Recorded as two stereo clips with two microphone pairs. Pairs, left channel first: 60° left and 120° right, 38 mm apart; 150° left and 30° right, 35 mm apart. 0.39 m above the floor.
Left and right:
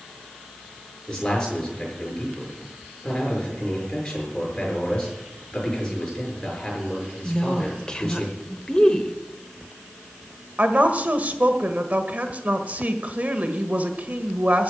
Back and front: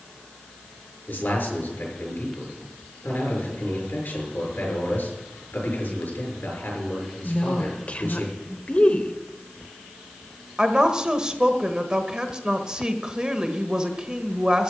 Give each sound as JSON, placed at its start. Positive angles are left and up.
{"t": 1.1, "sound": "a man speaking", "azimuth_deg": 120, "distance_m": 6.5}
{"t": 7.2, "sound": "a woman speaking", "azimuth_deg": 115, "distance_m": 1.1}
{"t": 10.6, "sound": "a woman speaking", "azimuth_deg": -90, "distance_m": 1.3}